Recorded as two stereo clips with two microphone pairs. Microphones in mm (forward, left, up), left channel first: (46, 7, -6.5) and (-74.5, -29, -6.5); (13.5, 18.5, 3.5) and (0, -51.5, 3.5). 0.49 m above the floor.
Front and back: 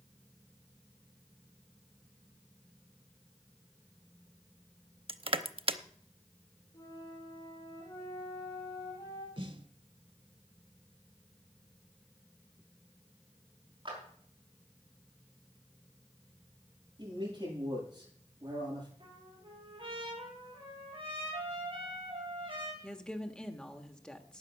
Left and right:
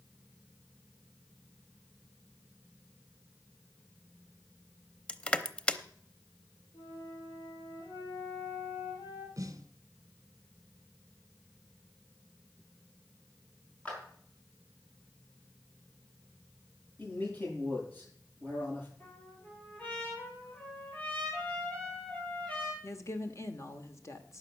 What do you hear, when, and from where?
5.1 s crushing: 155° left, 0.7 m
6.7 s a flute: 80° left, 8.5 m
9.4 s a snare drum: 130° right, 1.0 m
13.8 s a clap: 150° left, 5.5 m
17.0 s a man speaking: 145° left, 9.5 m
19.0 s a trumpet: 150° left, 7.5 m
22.8 s a woman speaking: 100° left, 1.3 m